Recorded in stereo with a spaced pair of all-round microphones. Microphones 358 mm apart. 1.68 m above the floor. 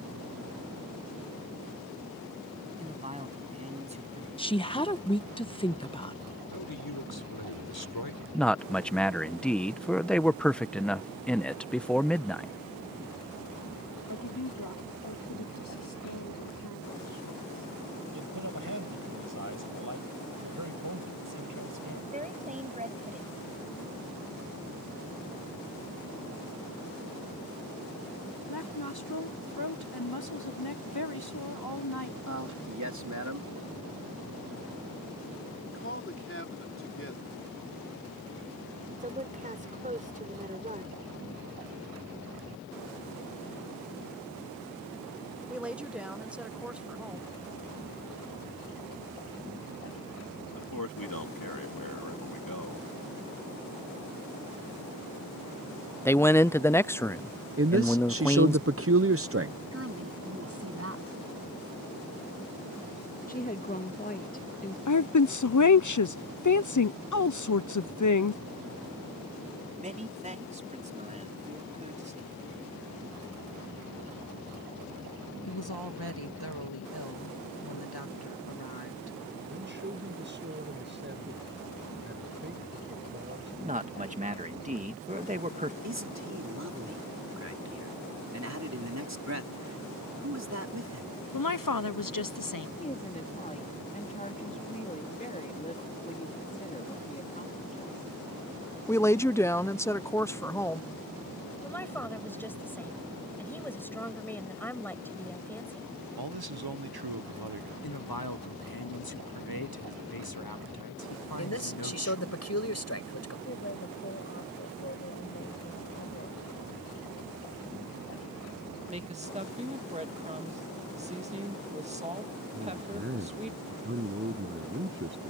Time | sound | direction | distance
2.8 | a man speaking | 20° right (ahead or behind) | ?
4.4 | a woman speaking | 15° left (ahead or behind) | ?
6.5 | a man speaking | 80° left | ?
8.3 | a man speaking | 5° left (ahead or behind) | ?
14.1 | a woman speaking | 60° left (ahead or behind) | ?
18.1 | a man speaking | 55° right (ahead or behind) | ?
22.1 | a woman speaking | 20° right (ahead or behind) | ?
28.5 | a woman speaking | 80° left | ?
32.3 | a man speaking | 50° right (ahead or behind) | ?
35.7 | a man speaking | 35° left (ahead or behind) | ?
39.0 | a woman speaking | 20° right (ahead or behind) | ?
45.5 | a woman speaking | 5° right (ahead or behind) | ?
50.5 | a man speaking | 65° left (ahead or behind) | ?
56.0 | a man speaking | 5° left (ahead or behind) | ?
57.6 | a man speaking | 35° right (ahead or behind) | ?
59.7 | a woman speaking | 40° right (ahead or behind) | ?
63.3 | a woman speaking | 25° left (ahead or behind) | ?
64.9 | a woman speaking | 55° left (ahead or behind) | ?
69.8 | a man speaking | 20° right (ahead or behind) | ?
75.5 | a woman speaking | 85° left | ?
79.5 | a man speaking | 30° right (ahead or behind) | ?
83.6 | a man speaking | 20° right (ahead or behind) | ?
85.8 | a man speaking | 45° right (ahead or behind) | ?
91.3 | a woman speaking | 60° left (ahead or behind) | ?
92.8 | a woman speaking | 20° left (ahead or behind) | ?
98.9 | a woman speaking | 10° left (ahead or behind) | ?
101.6 | a woman speaking | 5° left (ahead or behind) | ?
106.2 | a man speaking | 85° right | ?
107.8 | a man speaking | 70° left (ahead or behind) | ?
111.4 | a man speaking | 40° left (ahead or behind) | ?
113.5 | a woman speaking | 35° left (ahead or behind) | ?
118.9 | a woman speaking | 15° right (ahead or behind) | ?
122.5 | a man speaking | 30° right (ahead or behind) | ?